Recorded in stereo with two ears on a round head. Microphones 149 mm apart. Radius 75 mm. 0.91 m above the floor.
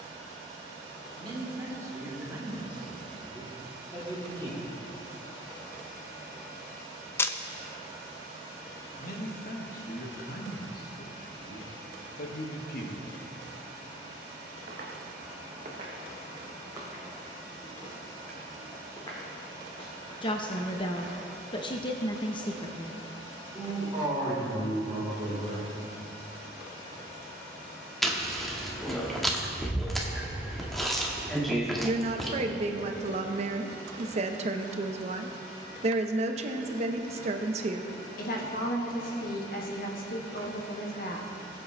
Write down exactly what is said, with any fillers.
Many friends wear diamonds in public. What do you think? Many friends wear diamonds in public. What do you think? Jocelyn rebelled, but she did nothing secretly. Who are you, Mother? And Jesus. You're not afraid of being left alone, Mary, he said, turning to his wife. There is no chance of any disturbance here. It had fallen at his feet as he held Sweet Gold within his wrap.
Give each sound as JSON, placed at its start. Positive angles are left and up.
{"t": 1.1, "sound": "a man speaking", "side_deg": -30, "distance_m": 2.5}
{"t": 7.2, "sound": "a camera shutter", "side_deg": 15, "distance_m": 0.5}
{"t": 8.9, "sound": "a man speaking", "side_deg": 60, "distance_m": 1.5}
{"t": 14.7, "sound": "footsteps", "side_deg": -55, "distance_m": 3.0}
{"t": 20.2, "sound": "a woman speaking", "side_deg": 30, "distance_m": 0.7}
{"t": 23.5, "sound": "a man speaking", "side_deg": -10, "distance_m": 3.5}
{"t": 28.0, "sound": "chewing", "side_deg": 0, "distance_m": 1.3}
{"t": 31.8, "sound": "a woman speaking", "side_deg": -40, "distance_m": 0.8}
{"t": 38.2, "sound": "a woman speaking", "side_deg": 55, "distance_m": 1.6}